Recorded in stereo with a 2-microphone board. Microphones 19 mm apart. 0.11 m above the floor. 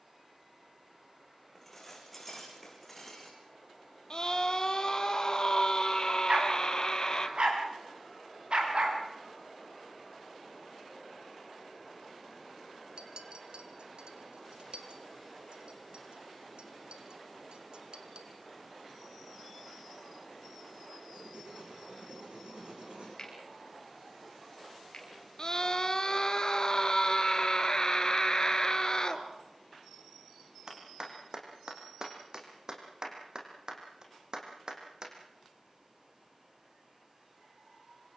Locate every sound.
1.6 s dishes clattering: 15° left (ahead or behind), 5.5 m
4.1 s a scream: 40° left (ahead or behind), 2.5 m
6.3 s a dog barking: 60° right (ahead or behind), 6.5 m
13.0 s a clink: 60° right (ahead or behind), 1.8 m
21.1 s writing: 75° right (ahead or behind), 8 m
23.2 s cutlery clinking: 35° left (ahead or behind), 4 m
25.4 s a scream: 40° left (ahead or behind), 2.0 m
30.7 s a clap: 40° right (ahead or behind), 4.5 m